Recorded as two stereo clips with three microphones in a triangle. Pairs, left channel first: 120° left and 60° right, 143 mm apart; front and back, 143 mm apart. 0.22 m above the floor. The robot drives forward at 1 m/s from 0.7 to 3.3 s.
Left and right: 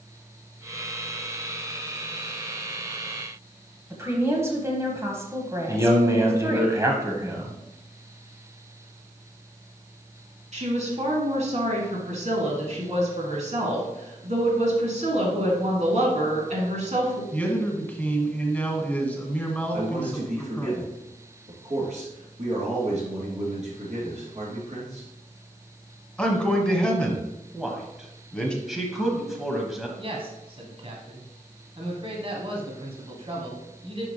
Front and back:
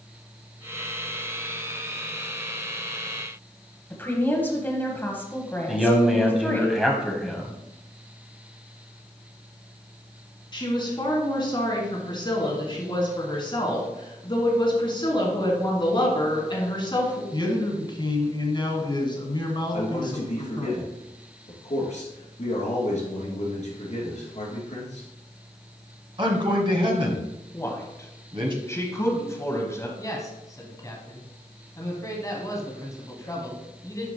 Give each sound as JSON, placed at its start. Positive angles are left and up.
{"t": 3.9, "sound": "a woman speaking", "azimuth_deg": -45, "distance_m": 1.3}
{"t": 5.7, "sound": "a man speaking", "azimuth_deg": -95, "distance_m": 1.3}
{"t": 10.5, "sound": "a woman speaking", "azimuth_deg": -50, "distance_m": 2.5}
{"t": 17.3, "sound": "a man speaking", "azimuth_deg": 40, "distance_m": 1.9}
{"t": 19.7, "sound": "a man speaking", "azimuth_deg": -30, "distance_m": 3.5}
{"t": 26.2, "sound": "a man speaking", "azimuth_deg": -160, "distance_m": 1.2}
{"t": 27.5, "sound": "a man speaking", "azimuth_deg": 25, "distance_m": 1.1}
{"t": 30.0, "sound": "a man speaking", "azimuth_deg": -50, "distance_m": 1.3}